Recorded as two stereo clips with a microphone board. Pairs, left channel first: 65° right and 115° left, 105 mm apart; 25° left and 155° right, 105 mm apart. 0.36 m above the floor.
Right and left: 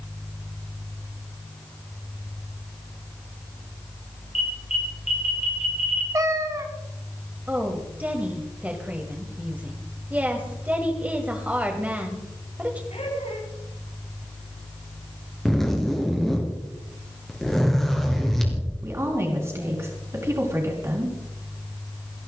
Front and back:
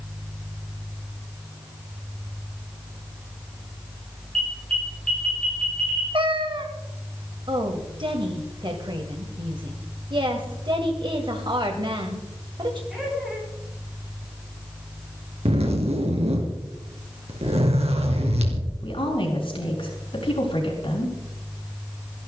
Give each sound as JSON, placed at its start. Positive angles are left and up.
{"t": 4.3, "sound": "an alarm", "azimuth_deg": -60, "distance_m": 8.0}
{"t": 6.1, "sound": "a cat meowing", "azimuth_deg": 170, "distance_m": 1.6}
{"t": 7.5, "sound": "a woman speaking", "azimuth_deg": -175, "distance_m": 1.6}
{"t": 12.9, "sound": "laughter", "azimuth_deg": -70, "distance_m": 8.5}
{"t": 15.4, "sound": "a zipper", "azimuth_deg": -155, "distance_m": 3.0}
{"t": 18.8, "sound": "a woman speaking", "azimuth_deg": 50, "distance_m": 5.0}